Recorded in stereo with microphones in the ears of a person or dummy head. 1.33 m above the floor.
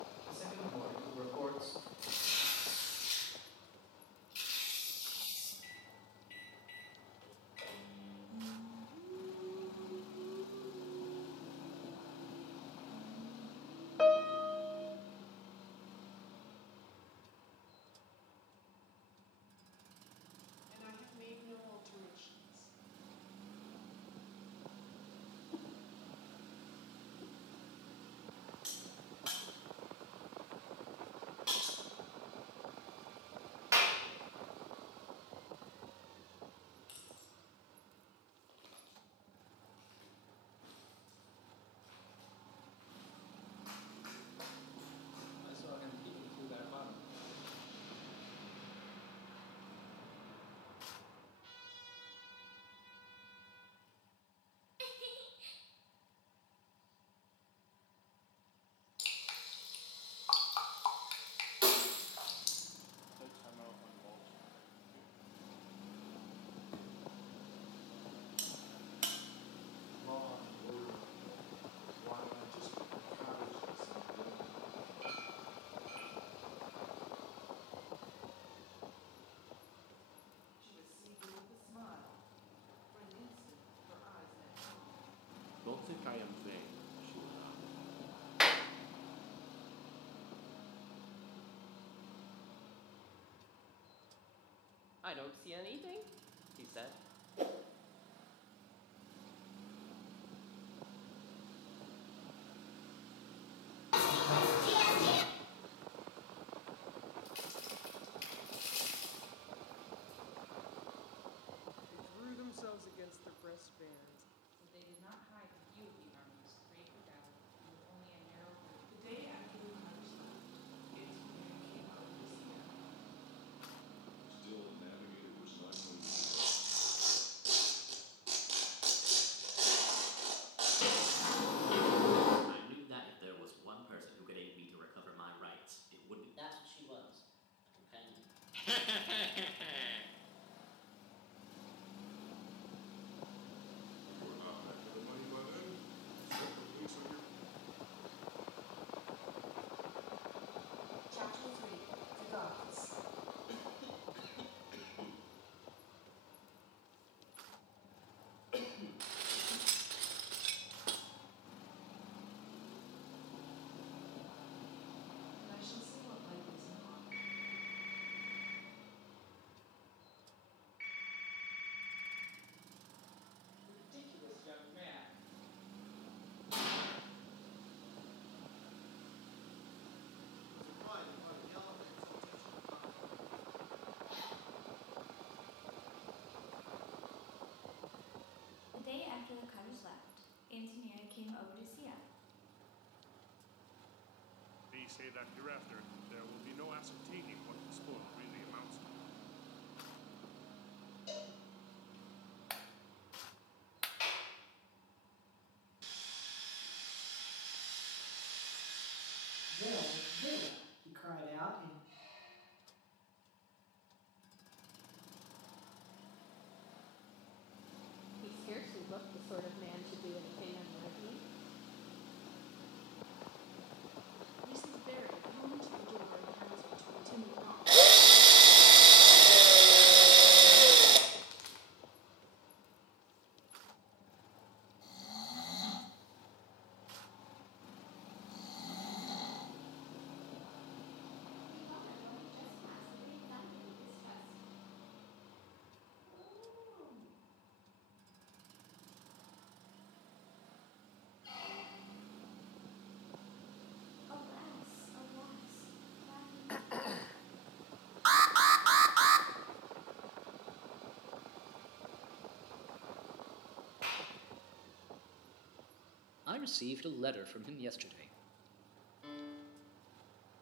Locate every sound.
0.2 s a man speaking: 5° left (ahead or behind), 5.5 m
2.0 s tearing paper: 45° left (ahead or behind), 6 m
5.6 s a microwave: 50° left (ahead or behind), 4.5 m
8.3 s singing: 70° right (ahead or behind), 1.0 m
14.0 s a piano: 5° left (ahead or behind), 0.8 m
20.7 s a woman speaking: 50° left (ahead or behind), 2.5 m
25.5 s a whoosh: 15° left (ahead or behind), 0.6 m
28.6 s a crack: 5° right (ahead or behind), 5.5 m
33.7 s a clap: 15° right (ahead or behind), 1.9 m
36.9 s keys jangling: 25° left (ahead or behind), 2 m
38.5 s footsteps: 30° right (ahead or behind), 1.9 m; by 43.4 s 40° right (ahead or behind), 5.5 m
43.6 s running footsteps: 25° right (ahead or behind), 3.5 m; by 45.3 s 20° right (ahead or behind), 2.5 m
45.4 s a man speaking: 40° left (ahead or behind), 1.9 m
47.1 s an explosion: 25° left (ahead or behind), 5 m
51.3 s a trumpet: 30° right (ahead or behind), 3 m
54.8 s a giggle: 40° right (ahead or behind), 0.8 m
59.0 s dripping: 30° left (ahead or behind), 1.7 m
61.6 s breaking glass: 30° right (ahead or behind), 1.9 m
63.2 s hammering: 20° left (ahead or behind), 1.1 m
68.4 s a crack: 35° right (ahead or behind), 0.6 m
70.0 s a man speaking: 65° left (ahead or behind), 1.6 m
75.0 s a clink: 40° right (ahead or behind), 2.5 m
80.6 s a woman speaking: 5° left (ahead or behind), 2.5 m
85.7 s a man speaking: 45° right (ahead or behind), 0.9 m
88.4 s a clap: centre (ahead or behind), 0.6 m
95.0 s a woman speaking: 5° right (ahead or behind), 0.7 m
97.4 s a whoosh: 30° right (ahead or behind), 0.6 m
103.9 s a bell: 70° left (ahead or behind), 1.0 m
107.2 s a crack: 40° left (ahead or behind), 5.5 m
111.9 s a woman speaking: 65° left (ahead or behind), 0.7 m
114.6 s a woman speaking: 5° right (ahead or behind), 2 m
118.9 s a woman speaking: 60° right (ahead or behind), 3 m
124.3 s a man speaking: 45° left (ahead or behind), 1.8 m
125.7 s tearing paper: 35° right (ahead or behind), 1.2 m
130.8 s a sliding door: 35° left (ahead or behind), 1.7 m
132.5 s a man speaking: 80° right, 1.4 m
136.4 s a man speaking: 5° right (ahead or behind), 5.5 m
138.5 s laughter: 5° left (ahead or behind), 1.4 m
144.1 s a man speaking: 70° right (ahead or behind), 2 m
146.2 s a splash: 45° right (ahead or behind), 6.5 m
151.1 s a woman speaking: 15° right (ahead or behind), 6.5 m
153.5 s a cough: 65° left (ahead or behind), 1.8 m
159.0 s dishes clattering: 45° right (ahead or behind), 0.5 m
165.4 s a woman speaking: 5° left (ahead or behind), 4.5 m
167.1 s a phone ringing: 5° right (ahead or behind), 5.5 m
173.7 s a woman speaking: 15° right (ahead or behind), 6 m
176.5 s a gunshot: 35° right (ahead or behind), 5 m
180.5 s a man speaking: 75° right (ahead or behind), 2 m
184.0 s a zipper: 10° right (ahead or behind), 5 m
188.8 s a woman speaking: 45° left (ahead or behind), 2 m
194.7 s a man speaking: 55° right (ahead or behind), 0.5 m
201.1 s a cowbell: 40° left (ahead or behind), 4 m
202.5 s a clap: centre (ahead or behind), 0.9 m
204.0 s a clap: 45° left (ahead or behind), 5 m
205.8 s sawing: 55° right (ahead or behind), 1.4 m
209.5 s a man speaking: 60° right (ahead or behind), 3 m
211.8 s a squeak: 45° right (ahead or behind), 6.5 m
218.2 s a woman speaking: 10° left (ahead or behind), 0.8 m
224.4 s a woman speaking: 40° right (ahead or behind), 2 m
227.7 s a drill: 25° right (ahead or behind), 0.8 m
231.2 s a pop: 55° left (ahead or behind), 1.5 m
234.8 s snoring: 25° left (ahead or behind), 1.2 m
241.5 s a woman speaking: 45° right (ahead or behind), 3 m
246.0 s a cat meowing: 25° right (ahead or behind), 3.5 m
251.2 s a squeak: 20° left (ahead or behind), 0.6 m
254.1 s a woman speaking: 10° right (ahead or behind), 2.0 m
256.5 s throat clearing: 10° left (ahead or behind), 0.5 m
258.1 s an alarm: 70° right (ahead or behind), 0.6 m
263.8 s a clap: 50° right (ahead or behind), 2.5 m
266.3 s a man speaking: 45° right (ahead or behind), 0.6 m
269.0 s a piano: 5° right (ahead or behind), 2 m